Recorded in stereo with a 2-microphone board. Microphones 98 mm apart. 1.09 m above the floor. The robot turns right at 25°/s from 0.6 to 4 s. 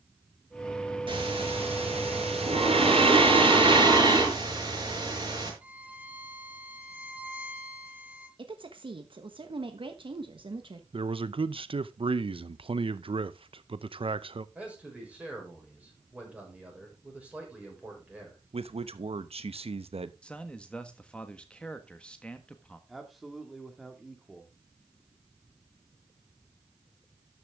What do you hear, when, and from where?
1.1 s breathing: 120° right, 6 m; by 5.5 s 45° right, 6 m
5.6 s a violin: 15° right (ahead or behind), 1.9 m
8.4 s a woman speaking: 60° right (ahead or behind), 1.2 m
10.9 s a man speaking: 65° right (ahead or behind), 0.7 m
14.6 s a man speaking: 15° right (ahead or behind), 5.5 m
18.5 s a man speaking: 85° right, 0.9 m
20.2 s a man speaking: 10° left (ahead or behind), 1.5 m
22.9 s a man speaking: centre (ahead or behind), 2 m